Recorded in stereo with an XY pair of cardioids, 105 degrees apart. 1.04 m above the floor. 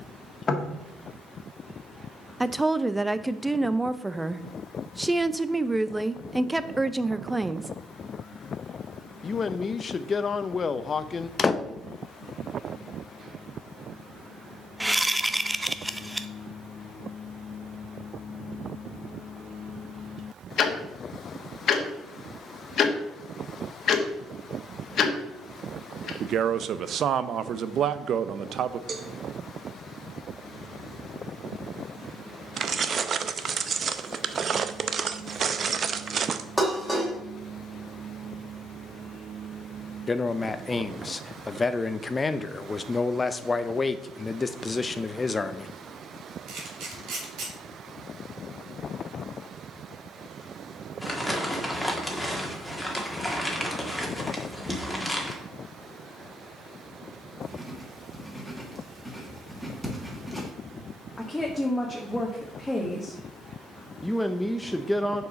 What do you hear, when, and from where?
0.5 s knocking: 40° left, 1.6 m
2.4 s a woman speaking: 10° right, 0.5 m
9.2 s a man speaking: 40° left, 0.6 m
11.4 s a door slam: 35° left, 0.6 m
14.8 s a whoosh: 5° right, 0.5 m
20.6 s ticking: 60° left, 1.5 m
26.2 s a man speaking: 60° right, 0.6 m
28.9 s a cowbell: 40° right, 1.1 m
32.6 s keys jangling: 45° right, 0.6 m
36.6 s dishes clattering: straight ahead, 3 m
40.1 s a man speaking: 30° left, 0.7 m
46.5 s a camera shutter: 65° right, 3 m
51.0 s crumpling: straight ahead, 2 m
57.4 s writing: 5° right, 2.5 m
61.2 s a woman speaking: 15° left, 1.4 m
64.0 s a man speaking: 10° left, 0.7 m